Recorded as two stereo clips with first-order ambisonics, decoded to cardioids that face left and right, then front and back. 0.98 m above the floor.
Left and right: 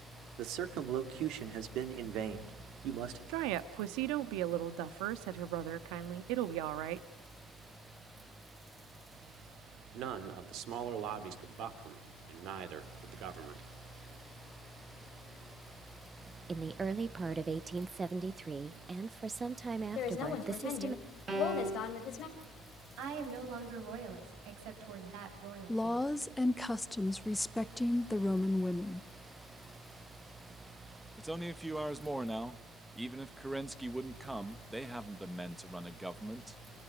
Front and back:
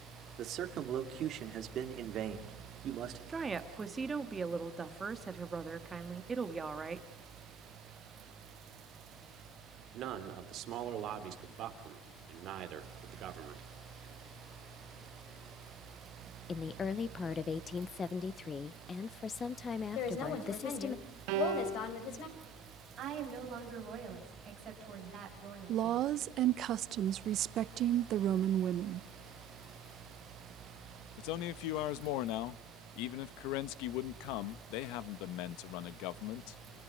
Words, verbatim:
The circumlocution has been in vain. You must... Dry up, pussy. Don't be a little duffer, said her brother kindly. It'll be all right. None of the smaller lobbies could buck them, and neither could the government. In the early part of eighteen seventy-three, and for some time afterward, no the system... Wool has gone with his neck. I am no longer royalist, except toward that royalty. Laws and customs respecting the Roman women. It's only a few hours more now. Even if Kerensky wouldn't come, they haven't been meant to run a government.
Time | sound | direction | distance
0.4 | a man speaking | 130° right | 2.5 m
3.3 | a woman speaking | 105° right | 1.3 m
9.9 | a man speaking | 130° right | 3 m
16.5 | a woman speaking | 35° right | 0.7 m
19.9 | a woman speaking | 35° left | 4.5 m
21.3 | a piano | 160° right | 3 m
23.0 | a woman speaking | 115° right | 7.5 m
25.7 | a woman speaking | 170° left | 0.7 m
31.2 | a man speaking | 5° right | 0.9 m